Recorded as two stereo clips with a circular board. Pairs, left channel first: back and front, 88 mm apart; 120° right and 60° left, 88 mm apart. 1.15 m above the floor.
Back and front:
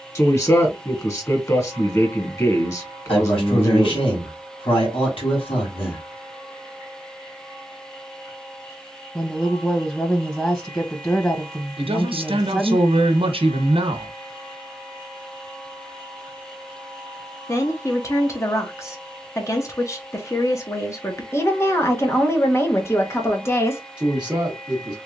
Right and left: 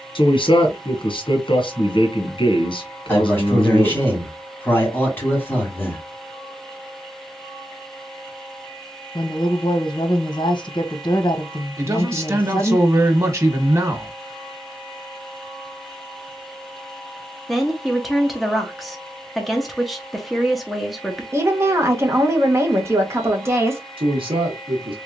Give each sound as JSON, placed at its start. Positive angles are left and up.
{"t": 0.1, "sound": "a man speaking", "azimuth_deg": -125, "distance_m": 1.1}
{"t": 3.1, "sound": "a man speaking", "azimuth_deg": 175, "distance_m": 2.0}
{"t": 9.2, "sound": "a woman speaking", "azimuth_deg": -105, "distance_m": 0.7}
{"t": 11.8, "sound": "a man speaking", "azimuth_deg": 0, "distance_m": 0.9}
{"t": 17.5, "sound": "a woman speaking", "azimuth_deg": 150, "distance_m": 0.8}
{"t": 21.3, "sound": "a woman speaking", "azimuth_deg": 120, "distance_m": 0.9}
{"t": 24.0, "sound": "a man speaking", "azimuth_deg": 75, "distance_m": 0.9}